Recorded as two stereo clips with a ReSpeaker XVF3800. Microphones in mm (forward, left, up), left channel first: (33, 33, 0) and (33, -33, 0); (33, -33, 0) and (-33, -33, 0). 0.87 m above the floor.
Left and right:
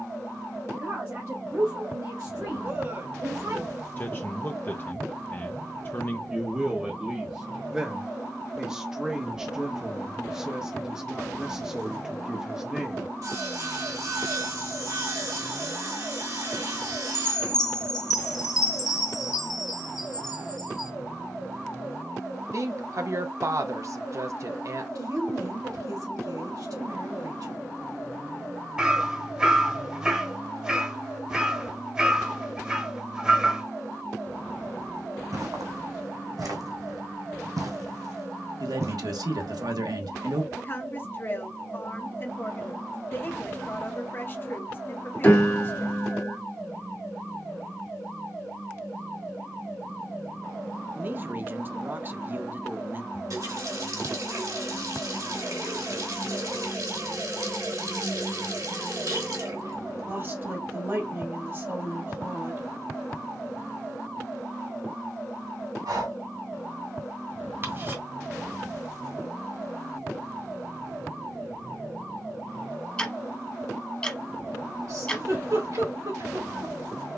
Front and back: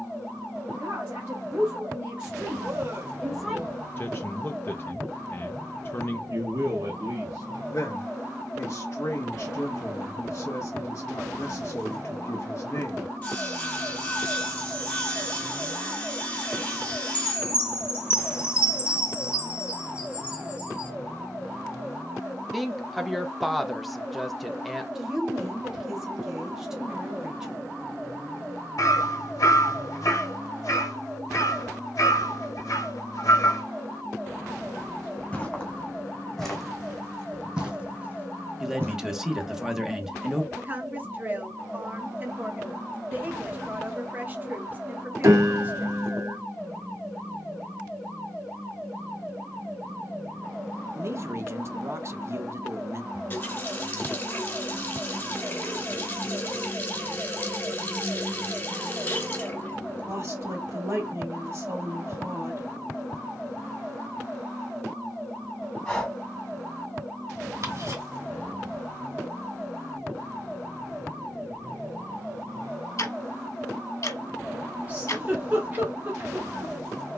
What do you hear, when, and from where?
0.7 s a woman speaking: 135° right, 1.8 m; by 3.6 s 85° right, 1.8 m
2.6 s a man speaking: 135° right, 1.7 m
4.0 s a man speaking: 40° left, 0.5 m
6.3 s a man speaking: 155° right, 1.6 m
7.7 s a man speaking: 15° right, 0.7 m
13.2 s sawing: 65° right, 1.6 m
17.1 s a chime: 110° left, 1.1 m
22.5 s a woman speaking: 90° right, 0.6 m
24.9 s a woman speaking: 100° right, 2.5 m
28.8 s hammering: 10° right, 1.0 m
35.3 s footsteps: 70° right, 2.5 m; by 39.0 s 130° right, 2.5 m
38.6 s a man speaking: 95° right, 1.0 m
40.6 s a woman speaking: 130° left, 1.0 m
45.2 s a piano: 150° left, 1.7 m
51.0 s a man speaking: 140° right, 0.7 m
53.1 s a running tap: 60° right, 1.5 m
60.1 s a woman speaking: 135° right, 3 m
65.8 s breathing: 75° right, 2 m
67.6 s ticking: 140° right, 3 m
73.0 s ticking: 20° left, 1.1 m
74.9 s a giggle: 120° right, 2.5 m